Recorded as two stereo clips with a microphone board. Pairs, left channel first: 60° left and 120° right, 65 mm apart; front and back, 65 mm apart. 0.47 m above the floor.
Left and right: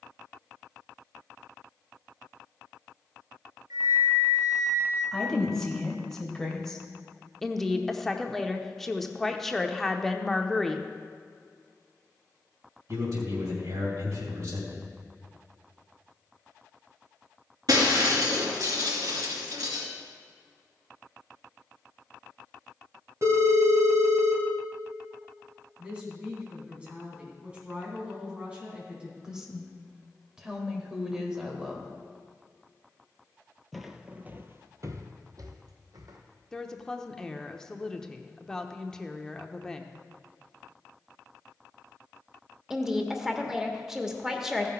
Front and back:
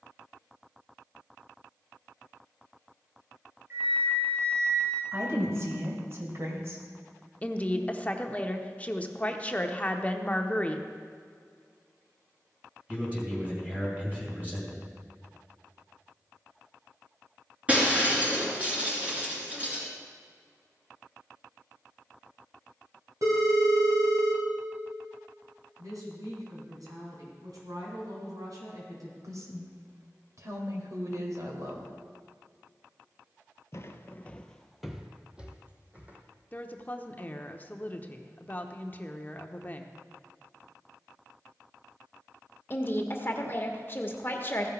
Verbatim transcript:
I didn't see it, said Grace. Indeed, a second later, she was quite sure it had been Marguerite. He looked at me with an air of infinite resentment. This reeked with brutality, which rivaled old Russia if it did. Listen, tell me who it is I love. There is a pleasant air of solidity about the interior of a bank. Indeed, a second later, she was quite sure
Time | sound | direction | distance
3.7 | a flute | 130° right | 2.5 m
5.1 | a woman speaking | 145° left | 2 m
7.4 | a woman speaking | 15° right | 0.7 m
12.9 | a man speaking | 115° right | 3 m
17.7 | breaking glass | 110° right | 2.5 m
23.2 | a phone ringing | 155° right | 2 m
25.8 | a woman speaking | 170° left | 3.5 m
29.2 | a woman speaking | 165° left | 2.0 m
33.7 | footsteps | 30° right | 0.7 m
36.5 | a woman speaking | 10° right | 0.7 m
42.7 | a woman speaking | 40° right | 1.2 m